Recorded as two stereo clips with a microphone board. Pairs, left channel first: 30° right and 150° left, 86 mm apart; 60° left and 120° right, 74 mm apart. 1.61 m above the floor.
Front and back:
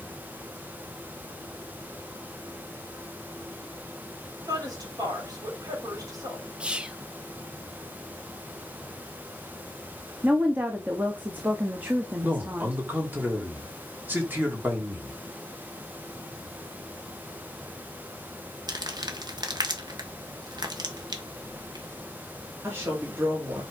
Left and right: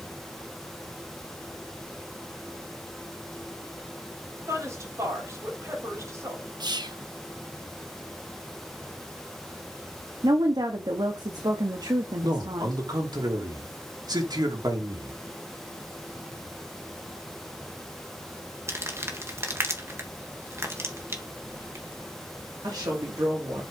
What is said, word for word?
Fun is to farce, what peppers to salt. No one doubted that Wilkes had spoken the truth in no, his taunt. No, on the contrary. Sit here by me. I shall be drawn one.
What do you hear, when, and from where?
4.5 s a woman speaking: 165° right, 5 m
6.6 s whispering: 130° right, 1.1 m
10.2 s a woman speaking: 140° right, 1.3 m
12.2 s a man speaking: 140° right, 2.5 m
18.7 s crumpling: 170° right, 1.6 m
22.6 s a woman speaking: 150° right, 3 m